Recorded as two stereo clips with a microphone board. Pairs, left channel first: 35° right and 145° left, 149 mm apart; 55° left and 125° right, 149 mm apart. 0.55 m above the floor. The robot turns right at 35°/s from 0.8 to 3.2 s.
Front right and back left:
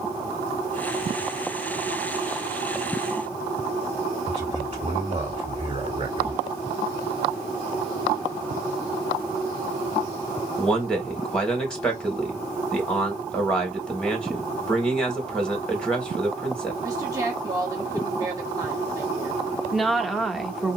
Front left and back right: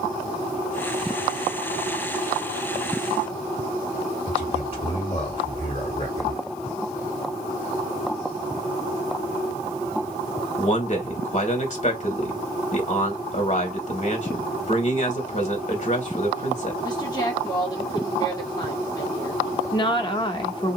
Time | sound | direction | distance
4.2 | a man speaking | 105° left | 2.5 m
10.6 | a man speaking | 50° left | 1.6 m
16.8 | a woman speaking | 95° left | 1.3 m
19.7 | a woman speaking | 55° left | 0.7 m